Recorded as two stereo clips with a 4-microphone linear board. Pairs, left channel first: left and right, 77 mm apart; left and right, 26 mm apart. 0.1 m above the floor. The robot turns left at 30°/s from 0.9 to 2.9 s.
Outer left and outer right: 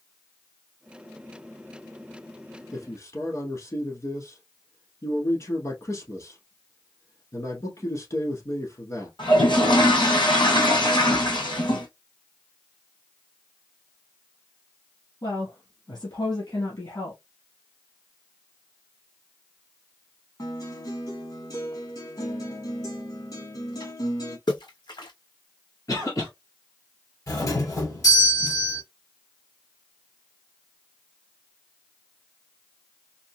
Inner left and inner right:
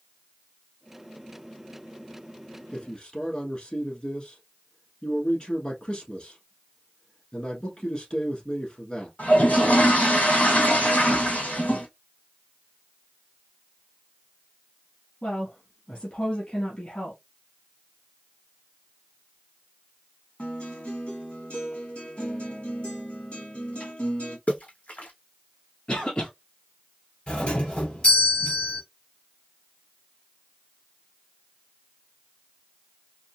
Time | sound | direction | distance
2.7 | a man speaking | 40° left (ahead or behind) | 2.5 m
9.2 | a toilet flushing | 80° left | 1.5 m
15.2 | a woman speaking | 55° left (ahead or behind) | 2 m
20.4 | a guitar | 50° left (ahead or behind) | 2 m
24.5 | a splash | 70° left (ahead or behind) | 1.0 m
25.9 | a cough | 45° left (ahead or behind) | 1.6 m
27.3 | a doorbell | 45° left (ahead or behind) | 3 m